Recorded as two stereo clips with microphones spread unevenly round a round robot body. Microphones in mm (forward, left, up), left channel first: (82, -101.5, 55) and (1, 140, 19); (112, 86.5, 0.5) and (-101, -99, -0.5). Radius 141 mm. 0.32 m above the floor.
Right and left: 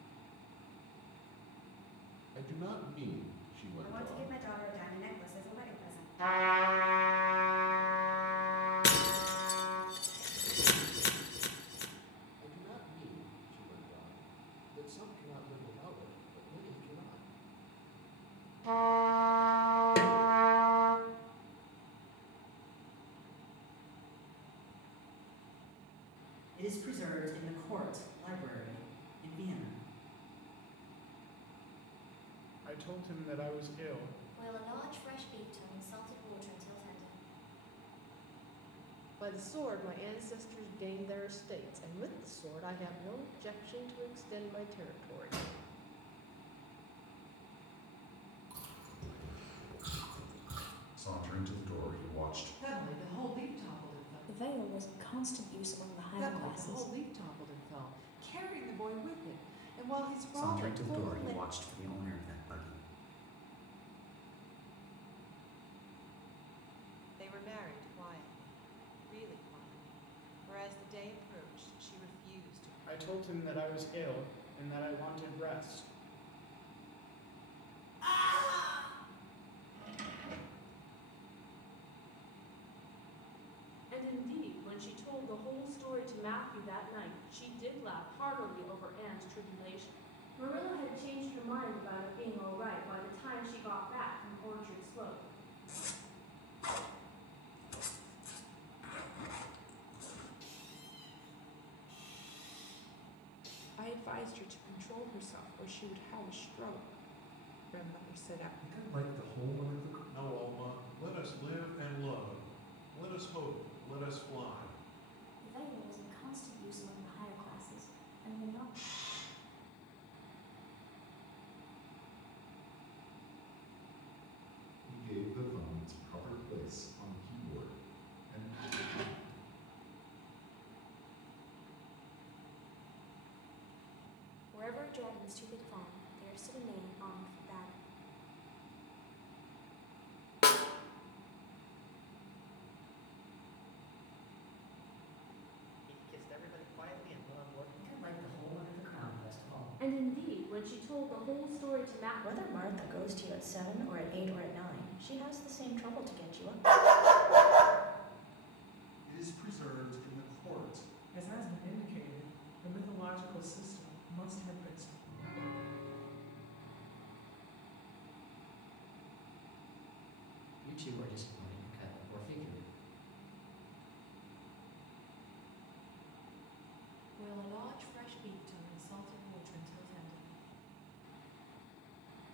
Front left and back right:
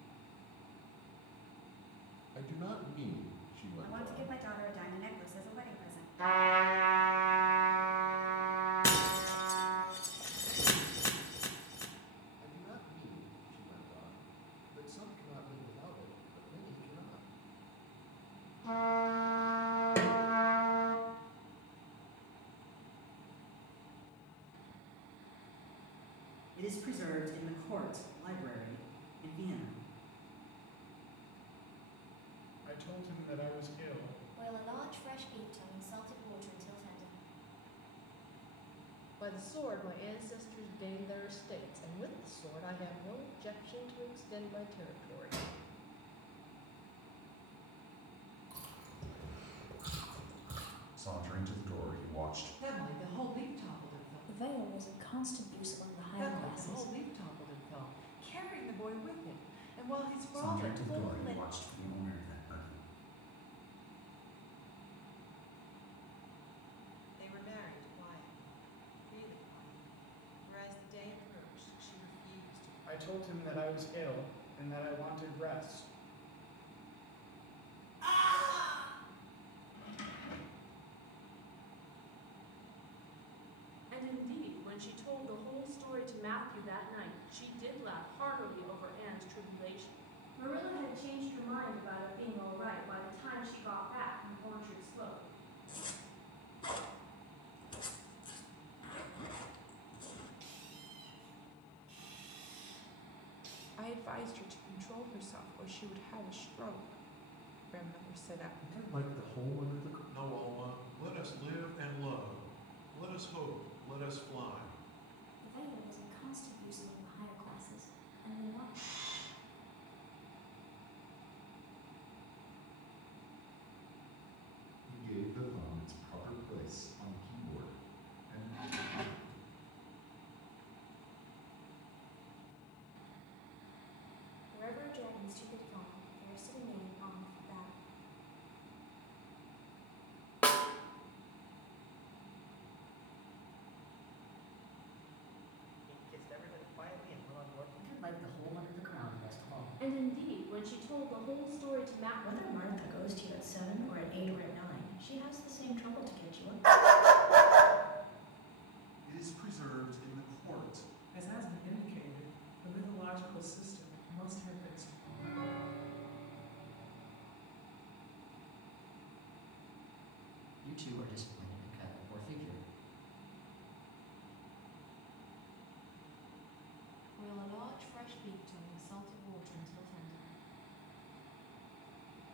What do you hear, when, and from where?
2.4 s a man speaking: 155° left, 1.6 m
3.8 s a woman speaking: 120° right, 1.9 m
6.2 s a trumpet: 175° left, 3 m
8.8 s breaking glass: 35° right, 0.8 m
12.4 s a man speaking: 150° left, 1.7 m
18.6 s a trumpet: 120° left, 0.8 m
20.0 s a snare drum: 35° right, 0.7 m
26.6 s a man speaking: 170° left, 3.5 m
32.6 s a man speaking: 40° left, 1.1 m
34.4 s a woman speaking: 85° right, 1.8 m
39.2 s a woman speaking: 90° left, 0.8 m
45.3 s a pop: 155° right, 3 m
48.5 s chewing: 155° left, 3.5 m
51.0 s a man speaking: 65° right, 1.9 m
52.6 s a woman speaking: 145° right, 3 m
54.3 s a woman speaking: 10° right, 1.0 m
56.2 s a woman speaking: 115° left, 1.0 m
60.3 s a man speaking: 25° left, 1.8 m
67.2 s a woman speaking: 35° left, 1.0 m
72.9 s a man speaking: 15° right, 1.3 m
78.0 s a scream: 85° right, 3 m
79.7 s a drawer: 60° left, 1.2 m
83.9 s a woman speaking: 135° right, 1.2 m
90.4 s a woman speaking: 160° right, 1.8 m
95.7 s a zipper: 30° right, 0.9 m
100.4 s a squeak: 110° right, 4 m
103.8 s a woman speaking: 50° right, 0.9 m
108.6 s a man speaking: 135° left, 1.8 m
110.1 s a man speaking: 145° right, 2 m
115.4 s a woman speaking: 165° right, 3 m
118.7 s a camera shutter: 85° right, 3 m
124.9 s a man speaking: 150° left, 3.5 m
128.5 s a drawer: 140° left, 1.3 m
134.5 s a woman speaking: 35° left, 1.3 m
140.4 s a snare drum: 40° right, 0.7 m
145.9 s a man speaking: 30° right, 1.1 m
147.8 s a man speaking: 105° right, 3.5 m
149.8 s a woman speaking: 170° left, 1.0 m
152.2 s a woman speaking: 45° left, 1.6 m
156.6 s a dog barking: 175° left, 0.7 m
159.1 s a man speaking: 110° right, 3 m
161.1 s a woman speaking: 150° right, 4 m
165.0 s a piano: 125° right, 2.5 m
170.6 s a man speaking: 105° right, 2.5 m
177.2 s a woman speaking: 125° left, 2 m